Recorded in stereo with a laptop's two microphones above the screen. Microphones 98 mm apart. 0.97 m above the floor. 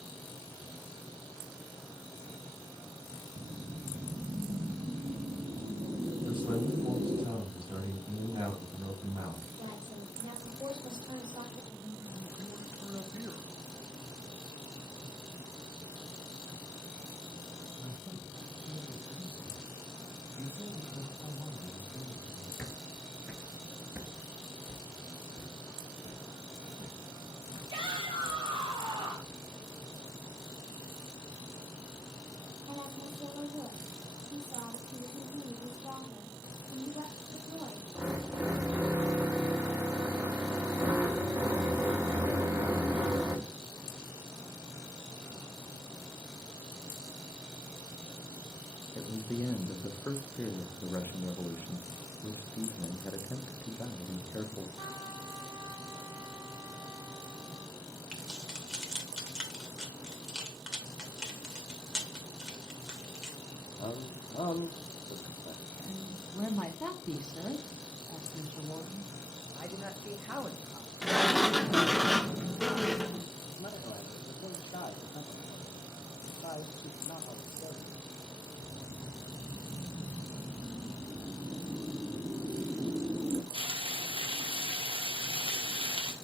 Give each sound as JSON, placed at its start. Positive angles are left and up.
{"t": 3.4, "sound": "a whoosh", "side_deg": -80, "distance_m": 0.6}
{"t": 6.2, "sound": "a man speaking", "side_deg": -70, "distance_m": 4.5}
{"t": 9.5, "sound": "a woman speaking", "side_deg": -60, "distance_m": 3.0}
{"t": 11.5, "sound": "a man speaking", "side_deg": -30, "distance_m": 0.8}
{"t": 17.8, "sound": "a man speaking", "side_deg": 5, "distance_m": 1.2}
{"t": 22.6, "sound": "footsteps", "side_deg": 25, "distance_m": 1.0}
{"t": 27.7, "sound": "a shout", "side_deg": -70, "distance_m": 2.5}
{"t": 32.7, "sound": "a woman speaking", "side_deg": -50, "distance_m": 2.0}
{"t": 38.0, "sound": "a drill", "side_deg": -25, "distance_m": 1.5}
{"t": 49.0, "sound": "a man speaking", "side_deg": 20, "distance_m": 0.8}
{"t": 54.8, "sound": "a trumpet", "side_deg": -75, "distance_m": 4.0}
{"t": 58.1, "sound": "keys jangling", "side_deg": -5, "distance_m": 2.5}
{"t": 63.8, "sound": "a man speaking", "side_deg": 65, "distance_m": 0.6}
{"t": 65.8, "sound": "a woman speaking", "side_deg": 10, "distance_m": 0.6}
{"t": 69.5, "sound": "a man speaking", "side_deg": -15, "distance_m": 1.6}
{"t": 71.0, "sound": "a sliding door", "side_deg": 5, "distance_m": 0.5}
{"t": 73.5, "sound": "a man speaking", "side_deg": 55, "distance_m": 0.7}
{"t": 78.6, "sound": "a whoosh", "side_deg": -30, "distance_m": 0.6}
{"t": 83.5, "sound": "frying", "side_deg": -85, "distance_m": 1.2}